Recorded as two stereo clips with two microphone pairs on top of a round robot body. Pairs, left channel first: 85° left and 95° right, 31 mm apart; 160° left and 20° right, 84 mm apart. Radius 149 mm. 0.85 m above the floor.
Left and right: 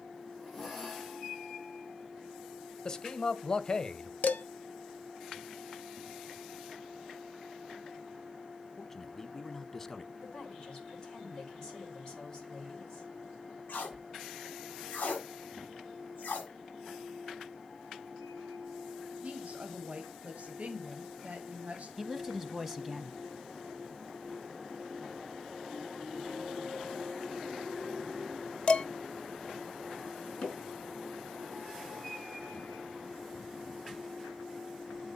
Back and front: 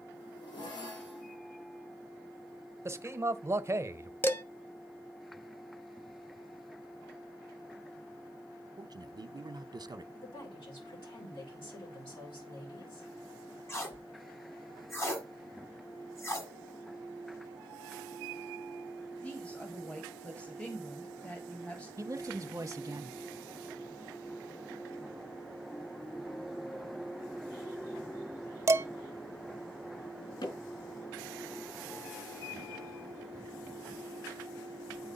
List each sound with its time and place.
0.1 s a zipper: 155° left, 6 m
2.9 s a man speaking: 30° left, 1.1 m
4.2 s dishes clattering: 100° left, 0.9 m
8.8 s a man speaking: 10° left, 0.9 m
10.1 s a woman speaking: 150° left, 7.5 m
13.7 s tape being pulled: 110° left, 1.1 m
19.2 s a woman speaking: 125° right, 1.7 m
22.0 s a man speaking: 20° right, 0.9 m
28.7 s dishes clattering: 35° left, 0.8 m
30.4 s hammering: 135° left, 5 m